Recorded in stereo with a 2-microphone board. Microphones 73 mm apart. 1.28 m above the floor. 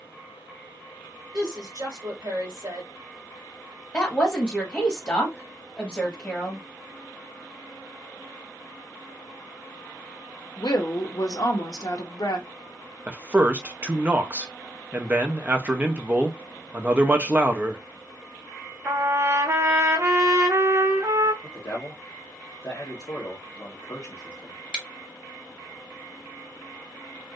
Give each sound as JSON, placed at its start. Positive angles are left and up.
{"t": 1.3, "sound": "a woman speaking", "side_deg": -50, "distance_m": 1.5}
{"t": 3.9, "sound": "a woman speaking", "side_deg": 20, "distance_m": 1.2}
{"t": 10.6, "sound": "a woman speaking", "side_deg": 60, "distance_m": 1.0}
{"t": 13.1, "sound": "a man speaking", "side_deg": -20, "distance_m": 0.6}
{"t": 18.9, "sound": "a trumpet", "side_deg": -40, "distance_m": 0.5}
{"t": 21.4, "sound": "a man speaking", "side_deg": 50, "distance_m": 1.2}
{"t": 24.7, "sound": "chewing", "side_deg": -15, "distance_m": 0.8}